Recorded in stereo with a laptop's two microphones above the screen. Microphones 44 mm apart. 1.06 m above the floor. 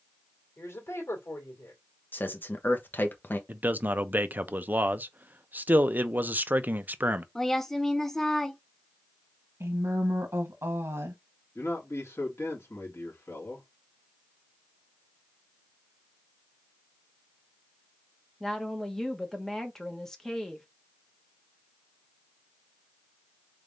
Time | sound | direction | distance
0.6 | a woman speaking | 85° left | 2.5 m
2.1 | a man speaking | 50° left (ahead or behind) | 1.2 m
3.5 | a man speaking | 45° right (ahead or behind) | 0.5 m
7.3 | a woman speaking | 5° left (ahead or behind) | 0.6 m
9.6 | a woman speaking | 75° right (ahead or behind) | 1.0 m
11.6 | a man speaking | 80° left | 2 m
18.4 | a woman speaking | 10° left (ahead or behind) | 1.3 m